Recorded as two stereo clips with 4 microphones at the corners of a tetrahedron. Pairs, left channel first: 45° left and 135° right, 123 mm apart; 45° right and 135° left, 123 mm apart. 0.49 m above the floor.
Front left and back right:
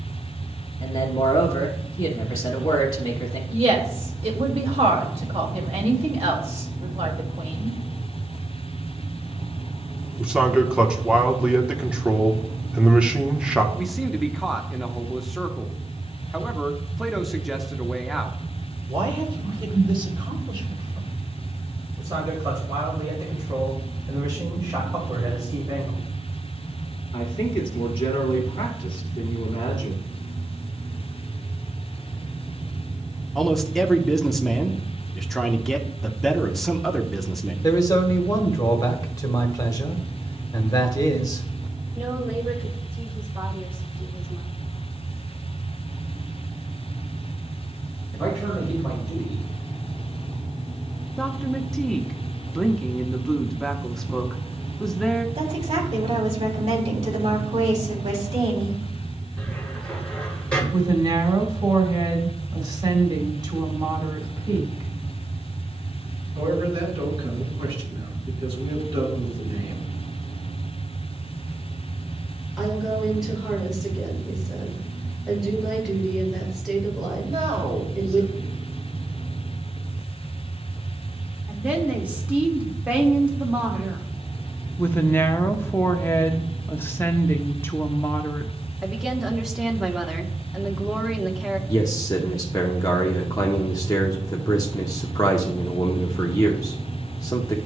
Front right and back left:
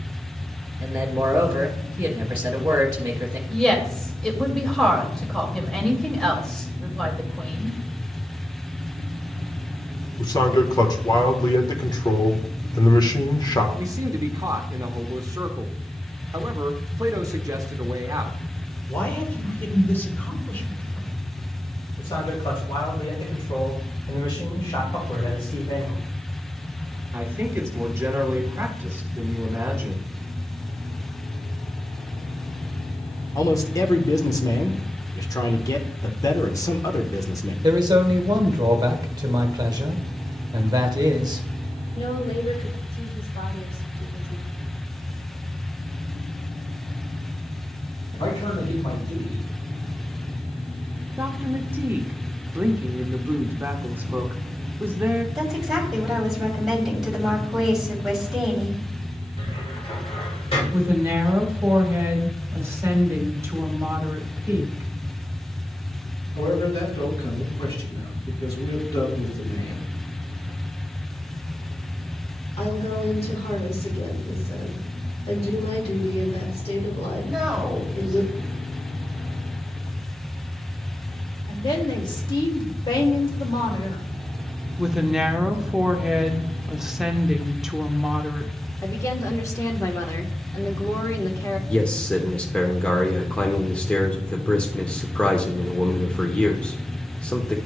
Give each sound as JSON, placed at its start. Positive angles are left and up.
{"t": 0.8, "sound": "a man speaking", "azimuth_deg": 80, "distance_m": 1.5}
{"t": 3.5, "sound": "a woman speaking", "azimuth_deg": -130, "distance_m": 1.8}
{"t": 10.2, "sound": "a man speaking", "azimuth_deg": -55, "distance_m": 1.0}
{"t": 13.8, "sound": "a man speaking", "azimuth_deg": 135, "distance_m": 0.7}
{"t": 18.9, "sound": "a man speaking", "azimuth_deg": -110, "distance_m": 1.7}
{"t": 22.0, "sound": "a man speaking", "azimuth_deg": -80, "distance_m": 2.0}
{"t": 27.1, "sound": "a man speaking", "azimuth_deg": 75, "distance_m": 1.7}
{"t": 33.4, "sound": "a man speaking", "azimuth_deg": -40, "distance_m": 0.8}
{"t": 37.6, "sound": "a man speaking", "azimuth_deg": 95, "distance_m": 1.0}
{"t": 42.0, "sound": "a woman speaking", "azimuth_deg": -70, "distance_m": 2.5}
{"t": 48.1, "sound": "a man speaking", "azimuth_deg": -45, "distance_m": 3.0}
{"t": 51.2, "sound": "a woman speaking", "azimuth_deg": 120, "distance_m": 0.8}
{"t": 55.4, "sound": "a woman speaking", "azimuth_deg": -140, "distance_m": 2.5}
{"t": 59.4, "sound": "a cupboard door", "azimuth_deg": -35, "distance_m": 2.5}
{"t": 60.7, "sound": "a woman speaking", "azimuth_deg": -170, "distance_m": 1.8}
{"t": 66.3, "sound": "a man speaking", "azimuth_deg": -95, "distance_m": 3.5}
{"t": 72.6, "sound": "a woman speaking", "azimuth_deg": -45, "distance_m": 3.0}
{"t": 77.2, "sound": "a man speaking", "azimuth_deg": -140, "distance_m": 2.0}
{"t": 81.5, "sound": "a woman speaking", "azimuth_deg": -60, "distance_m": 1.5}
{"t": 84.8, "sound": "a woman speaking", "azimuth_deg": 55, "distance_m": 0.7}
{"t": 88.8, "sound": "a woman speaking", "azimuth_deg": -50, "distance_m": 0.9}
{"t": 91.7, "sound": "a man speaking", "azimuth_deg": 25, "distance_m": 0.7}